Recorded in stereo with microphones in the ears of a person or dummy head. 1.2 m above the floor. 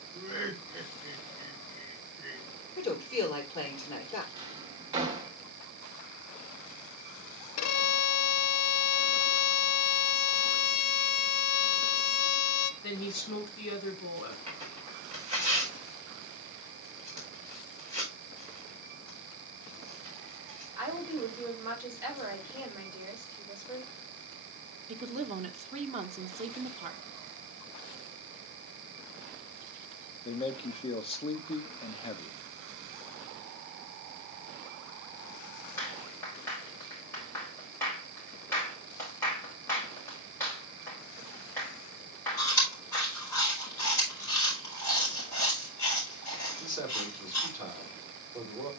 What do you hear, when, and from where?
0.1 s laughter: 15° right (ahead or behind), 4.5 m; by 2.5 s 35° right (ahead or behind), 3 m
2.8 s a woman speaking: 30° left (ahead or behind), 3.5 m
4.3 s a drawer: 25° right (ahead or behind), 1.6 m
7.6 s a violin: 80° left, 0.6 m
12.8 s a woman speaking: 70° left (ahead or behind), 3 m
14.5 s tearing paper: 30° right (ahead or behind), 4 m
20.8 s a woman speaking: 10° right (ahead or behind), 4.5 m
24.9 s a woman speaking: 30° right (ahead or behind), 0.6 m
30.2 s a man speaking: 30° left (ahead or behind), 0.8 m
35.8 s a clap: 15° left (ahead or behind), 4 m
42.4 s chewing: 20° left (ahead or behind), 4.5 m
46.6 s a man speaking: 15° right (ahead or behind), 4 m